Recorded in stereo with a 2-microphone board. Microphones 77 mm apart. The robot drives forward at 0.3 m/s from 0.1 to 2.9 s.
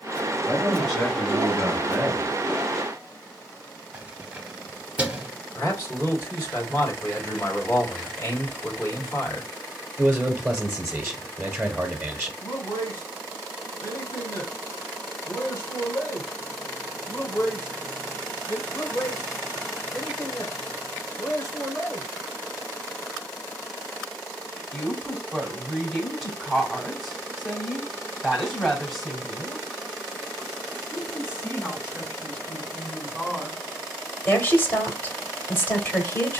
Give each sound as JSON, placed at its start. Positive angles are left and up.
{"t": 0.5, "sound": "a man speaking", "side_deg": 5, "distance_m": 2.5}
{"t": 3.9, "sound": "keys jangling", "side_deg": -20, "distance_m": 0.7}
{"t": 5.5, "sound": "a man speaking", "side_deg": 20, "distance_m": 2.5}
{"t": 10.0, "sound": "a man speaking", "side_deg": -20, "distance_m": 1.2}
{"t": 12.4, "sound": "a man speaking", "side_deg": 35, "distance_m": 1.7}
{"t": 17.1, "sound": "a man speaking", "side_deg": 35, "distance_m": 1.5}
{"t": 18.7, "sound": "a man speaking", "side_deg": 35, "distance_m": 1.3}
{"t": 24.7, "sound": "a woman speaking", "side_deg": 0, "distance_m": 1.4}
{"t": 30.9, "sound": "a woman speaking", "side_deg": 20, "distance_m": 3.0}
{"t": 34.2, "sound": "a woman speaking", "side_deg": 25, "distance_m": 0.9}